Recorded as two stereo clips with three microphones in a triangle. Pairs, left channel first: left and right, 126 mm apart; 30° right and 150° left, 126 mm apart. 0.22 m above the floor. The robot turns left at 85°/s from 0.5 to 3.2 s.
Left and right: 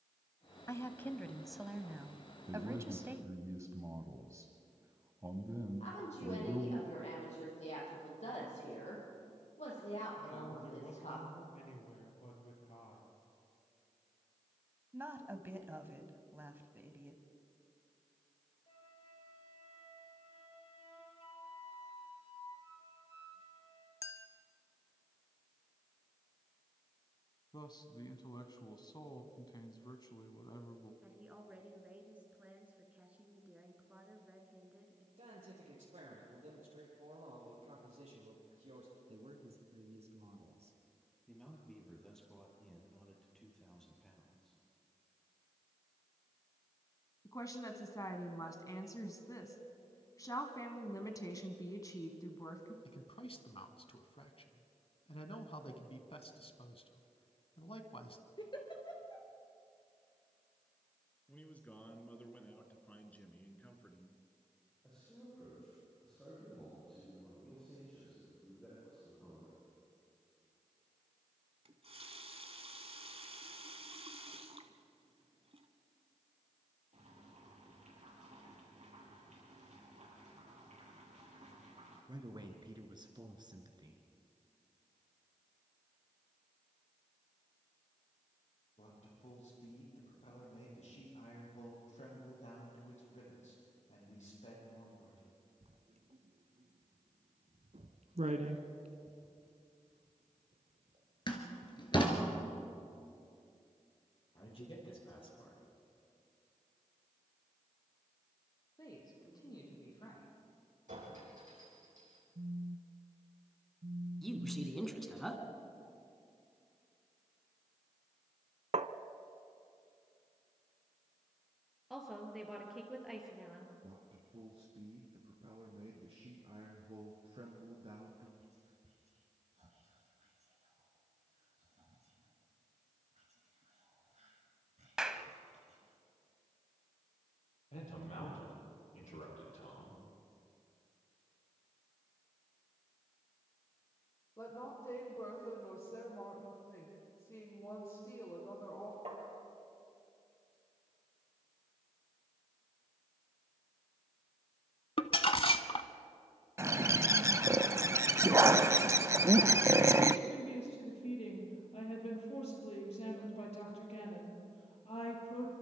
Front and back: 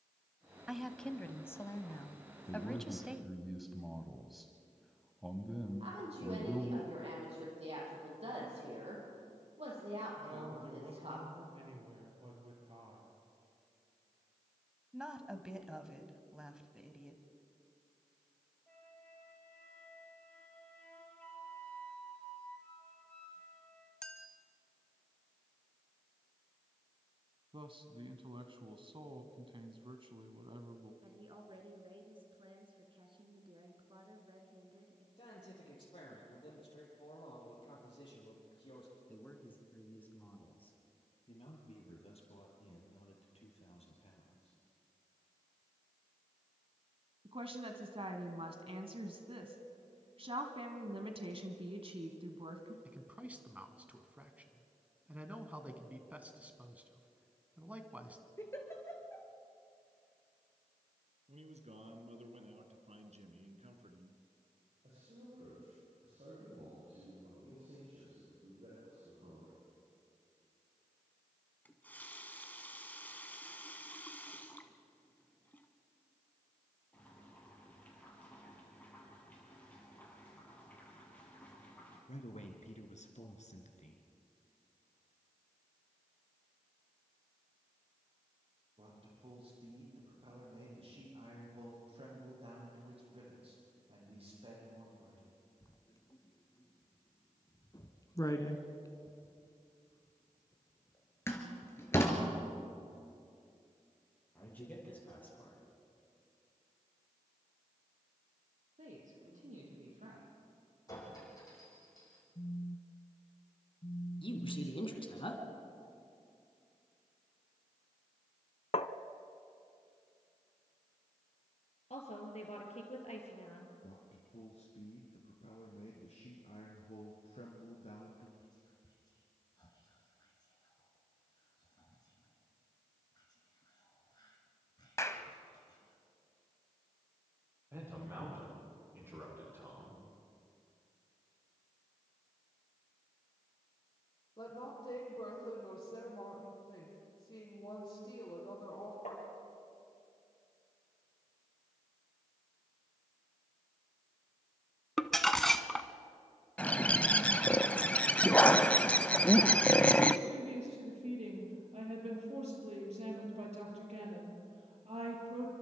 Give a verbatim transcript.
I have Kindred and Salerno, They a rich work as estate. three-D models. On them, we build idea where amateur theatrical does here? Was the outcome No, of there this was no tough? room anywhere but with God. Not a bit of it, laughed the idiot. Thus, the intellectual soul contains virtually whatever will. Had he already laid his plans for catching the daring plotter red-handed? A scientific experiment will demonstrate form along with composition will be curiosity. They work as three D models. The amount of beaver thus brought in amounted to two thousand pounds. The question that society must answer is this: shall family limitation be achieved through birth control? I can price the mountains to a fraction, and I know how they can be best disposed of. And likewise, When he was gone, Mother went out to find Jimmy and comfort him. As Stu approached, a startled multitude of Winston and Joseph grew reckless with hunger. Right away, Peter was full of sympathy. Brought to full speed, the propeller made the sheet iron boat tremble down to its rivets, and we sped northward. Writing. How did you get this passport? Please continue to be frank. You see the interest, huh? Also, they bought a cake with icing on. Brought to full speed, the propeller made the sheet iron hull tremble down to its rivets. Phantom Mountain, interrupted Tom. Let not Dame Bertha nor Sir Martin think, seeing one steal another off. Previous to the feeding, I had been forcibly examined by Doctor Gannon. I pro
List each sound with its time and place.
0.7 s a woman speaking: 75° left, 1.0 m; by 3.4 s 140° right, 1.0 m
2.5 s a man speaking: 60° right, 1.3 m; by 6.8 s 120° right, 1.3 m
5.8 s a woman speaking: 115° left, 7.5 m
10.2 s a man speaking: 110° left, 4.5 m
14.9 s a woman speaking: 135° right, 1.5 m
18.7 s a flute: 50° left, 3 m
24.0 s a clink: 50° left, 1.1 m
27.5 s a man speaking: 130° left, 1.6 m
31.0 s a woman speaking: 165° right, 3 m
35.2 s a man speaking: 75° right, 6 m
39.1 s a man speaking: 105° right, 3 m
41.3 s a man speaking: 5° left, 4.5 m
47.2 s a woman speaking: 140° left, 1.7 m
52.9 s a man speaking: 75° left, 1.8 m
58.4 s a giggle: 40° left, 2.5 m
61.3 s a man speaking: 165° left, 2.5 m
64.8 s a man speaking: 175° left, 9 m
71.7 s a running tap: 105° right, 1.4 m
76.9 s boiling: 105° right, 6.5 m
82.1 s a man speaking: 40° right, 3 m
88.8 s a man speaking: 110° left, 8.5 m
95.6 s writing: 90° right, 1.4 m
101.3 s a door slam: 40° left, 3 m
104.3 s a man speaking: 45° left, 7 m
108.8 s a man speaking: 145° left, 7 m
110.9 s a clink: 90° right, 8 m
112.3 s a phone buzzing: 75° right, 1.2 m
114.2 s a man speaking: straight ahead, 2.5 m
118.7 s tapping: 65° right, 0.6 m
121.9 s a woman speaking: straight ahead, 4 m
123.8 s a man speaking: 55° right, 2.5 m
128.4 s whispering: 85° right, 3 m
135.0 s a clap: 15° right, 1.2 m
137.7 s a man speaking: 80° left, 9 m
144.4 s a woman speaking: 25° left, 7 m
149.1 s tapping: 55° right, 5.5 m
155.0 s crumpling: 55° left, 0.9 m
156.6 s a bird: 90° right, 0.6 m
160.3 s a woman speaking: 120° left, 6 m